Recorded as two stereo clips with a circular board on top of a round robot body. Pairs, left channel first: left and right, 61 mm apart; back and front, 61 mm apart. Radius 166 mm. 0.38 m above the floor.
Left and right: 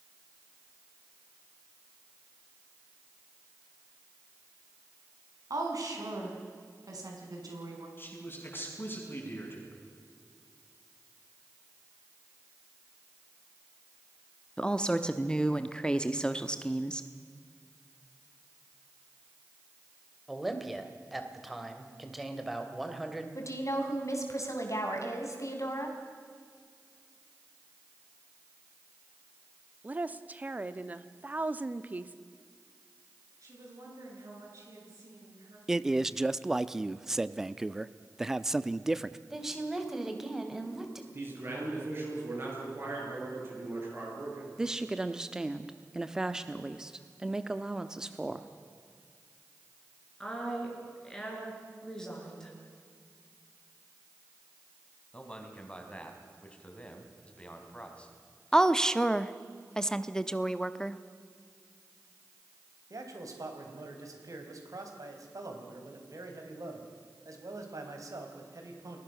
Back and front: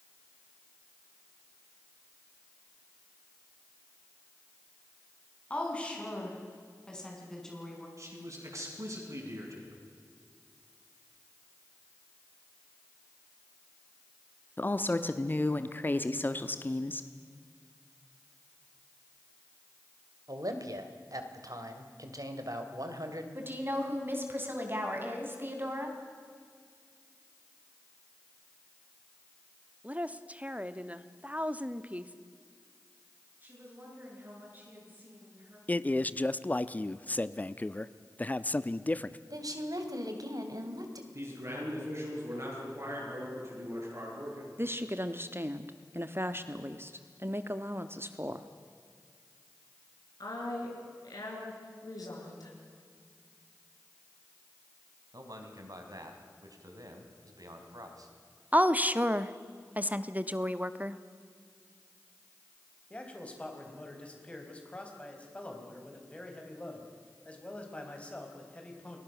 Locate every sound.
5.5 s a woman speaking: 110° right, 5.5 m; by 7.9 s 95° right, 6 m
8.0 s a man speaking: 35° left, 6 m
14.6 s a woman speaking: 155° left, 1.2 m
20.3 s a man speaking: straight ahead, 3 m
23.4 s a woman speaking: 55° left, 3.5 m
29.8 s a woman speaking: 50° right, 1.3 m
33.4 s a woman speaking: 55° right, 8 m
35.7 s a man speaking: 165° right, 1.0 m
39.3 s a woman speaking: 5° right, 3 m
41.1 s a man speaking: 40° right, 8.5 m
44.6 s a woman speaking: 15° right, 1.2 m
50.2 s a woman speaking: 170° left, 6.5 m
55.1 s a man speaking: 20° left, 3.5 m
58.5 s a woman speaking: 20° left, 1.3 m
62.9 s a man speaking: 110° right, 4 m